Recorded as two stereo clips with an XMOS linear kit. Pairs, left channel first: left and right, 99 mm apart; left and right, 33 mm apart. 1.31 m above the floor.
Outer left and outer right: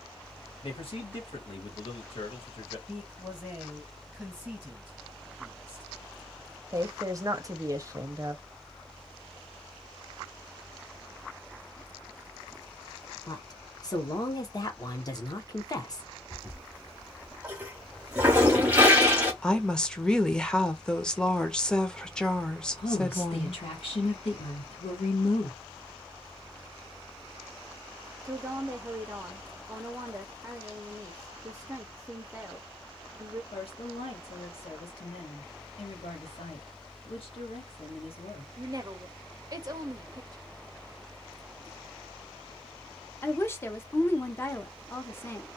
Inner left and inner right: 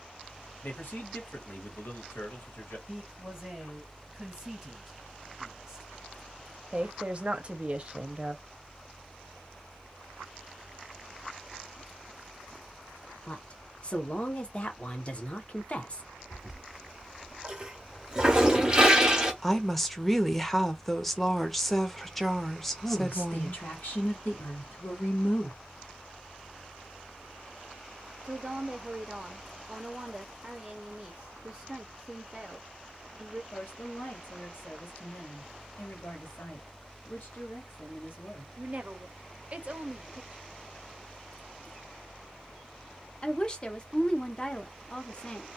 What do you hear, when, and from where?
0.6 s a man speaking: 60° left (ahead or behind), 1.2 m
2.9 s a man speaking: 5° right (ahead or behind), 0.8 m
6.7 s a woman speaking: 35° right (ahead or behind), 0.6 m
13.3 s a woman speaking: 40° left (ahead or behind), 0.8 m
16.3 s a toilet flushing: 15° right (ahead or behind), 0.9 m
19.4 s a woman speaking: 10° left (ahead or behind), 0.6 m
22.8 s a woman speaking: 70° left (ahead or behind), 1.0 m
28.2 s a woman speaking: 20° right (ahead or behind), 0.5 m
33.5 s a woman speaking: 70° left (ahead or behind), 1.2 m
38.6 s a woman speaking: 35° right (ahead or behind), 0.6 m
43.2 s a woman speaking: 25° left (ahead or behind), 0.5 m